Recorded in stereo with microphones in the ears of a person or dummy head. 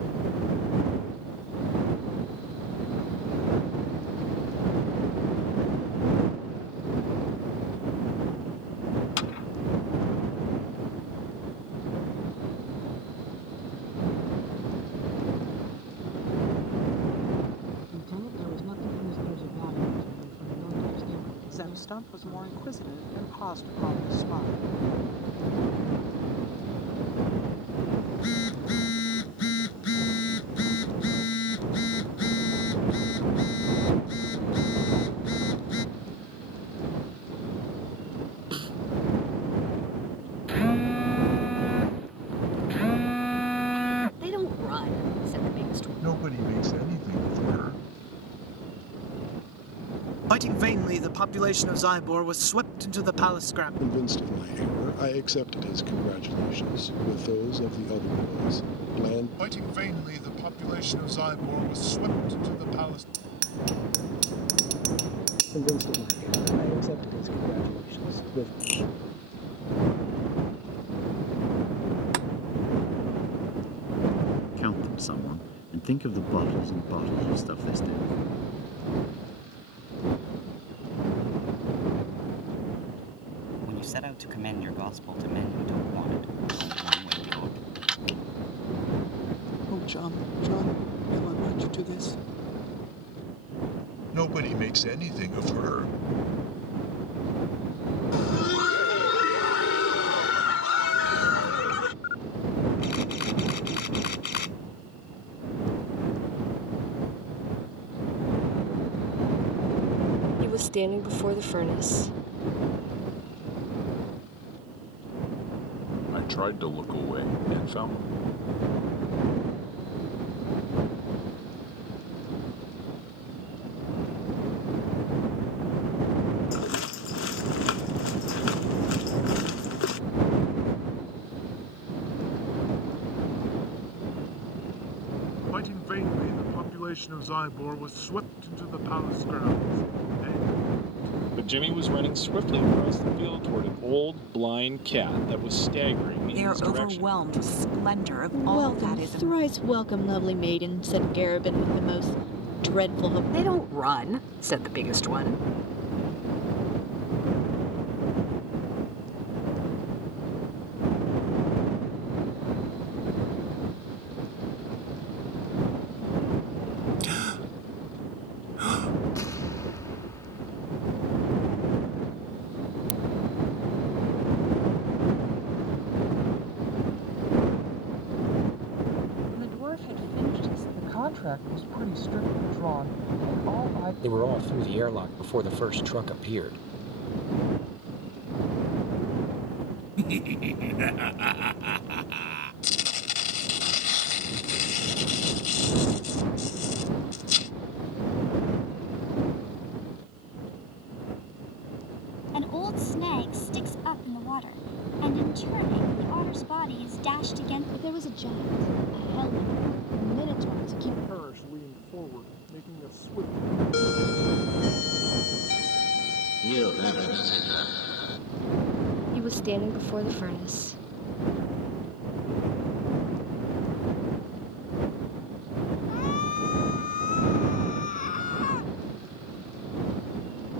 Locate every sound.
9.2 s a clap: 70° left (ahead or behind)
17.9 s a man speaking: 20° right (ahead or behind)
21.5 s a woman speaking: 20° left (ahead or behind)
28.0 s a phone buzzing: 80° left
38.5 s a snare drum: 20° right (ahead or behind)
40.5 s a phone buzzing: 5° left (ahead or behind)
44.2 s a woman speaking: 10° right (ahead or behind)
46.0 s a man speaking: 60° right (ahead or behind)
50.3 s a man speaking: 70° right (ahead or behind)
53.8 s a man speaking: 50° left (ahead or behind)
59.4 s a man speaking: 60° right (ahead or behind)
63.1 s a bicycle bell: 70° right (ahead or behind)
65.5 s a man speaking: 10° left (ahead or behind)
68.6 s a crack: 45° left (ahead or behind)
72.1 s boiling: 60° right (ahead or behind)
74.6 s a man speaking: 40° left (ahead or behind)
83.7 s a man speaking: 40° right (ahead or behind)
86.5 s typing on a keyboard: 5° right (ahead or behind)
88.1 s a finger snap: 35° left (ahead or behind)
89.7 s a man speaking: 30° left (ahead or behind)
94.1 s a man speaking: 70° right (ahead or behind)
98.1 s laughter: 75° left (ahead or behind)
102.0 s a camera shutter: 60° left (ahead or behind)
110.4 s a woman speaking: 35° right (ahead or behind)
116.1 s a man speaking: 30° left (ahead or behind)
126.5 s a rattle: 70° left (ahead or behind)
135.5 s a man speaking: 15° left (ahead or behind)
141.4 s a man speaking: 25° right (ahead or behind)
146.3 s a woman speaking: 75° right (ahead or behind)
148.3 s a woman speaking: 25° left (ahead or behind)
153.3 s a woman speaking: 5° right (ahead or behind)
167.0 s a gasp: 40° right (ahead or behind)
169.2 s an explosion: 20° left (ahead or behind)
172.9 s a ringtone: 30° right (ahead or behind)
179.3 s a woman speaking: 20° right (ahead or behind)
180.8 s a woman speaking: 20° right (ahead or behind)
184.0 s a man speaking: 25° right (ahead or behind)
190.0 s laughter: 50° right (ahead or behind)
192.6 s tearing paper: 45° left (ahead or behind)
202.3 s a woman speaking: 35° left (ahead or behind)
207.7 s a woman speaking: 20° left (ahead or behind)
211.1 s a woman speaking: 20° left (ahead or behind)
213.7 s a doorbell: 65° left (ahead or behind)
219.1 s a woman speaking: 10° right (ahead or behind)
225.9 s a shout: 45° left (ahead or behind)